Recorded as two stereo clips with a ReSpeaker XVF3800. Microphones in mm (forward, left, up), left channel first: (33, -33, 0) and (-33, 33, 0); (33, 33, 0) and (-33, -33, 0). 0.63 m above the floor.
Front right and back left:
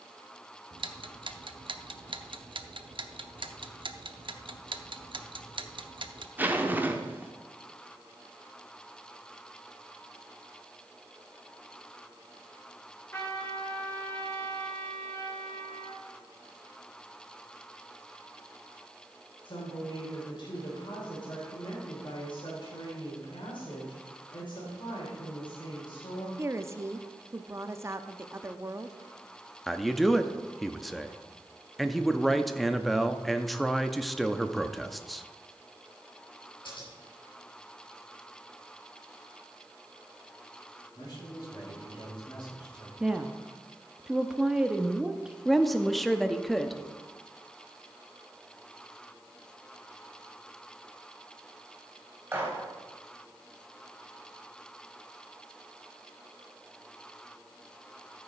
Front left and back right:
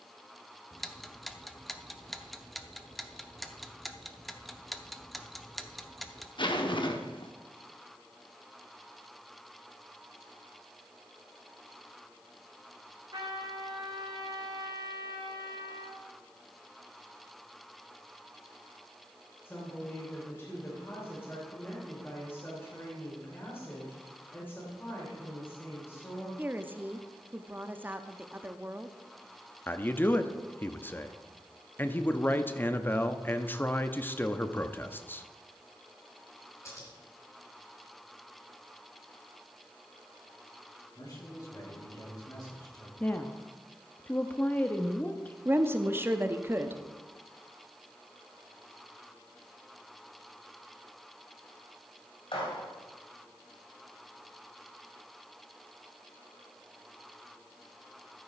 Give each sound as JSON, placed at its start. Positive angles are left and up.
{"t": 0.7, "sound": "ticking", "azimuth_deg": 135, "distance_m": 0.6}
{"t": 6.4, "sound": "a zipper", "azimuth_deg": 65, "distance_m": 0.9}
{"t": 13.1, "sound": "a trumpet", "azimuth_deg": -110, "distance_m": 3.0}
{"t": 19.4, "sound": "a woman speaking", "azimuth_deg": -20, "distance_m": 3.0}
{"t": 26.4, "sound": "a woman speaking", "azimuth_deg": 170, "distance_m": 0.6}
{"t": 29.7, "sound": "a man speaking", "azimuth_deg": 45, "distance_m": 0.5}
{"t": 36.6, "sound": "scissors", "azimuth_deg": -10, "distance_m": 4.5}
{"t": 41.0, "sound": "a man speaking", "azimuth_deg": -5, "distance_m": 4.5}
{"t": 43.0, "sound": "a woman speaking", "azimuth_deg": 75, "distance_m": 0.6}
{"t": 45.5, "sound": "a woman speaking", "azimuth_deg": -135, "distance_m": 0.7}
{"t": 52.3, "sound": "a gunshot", "azimuth_deg": 65, "distance_m": 3.5}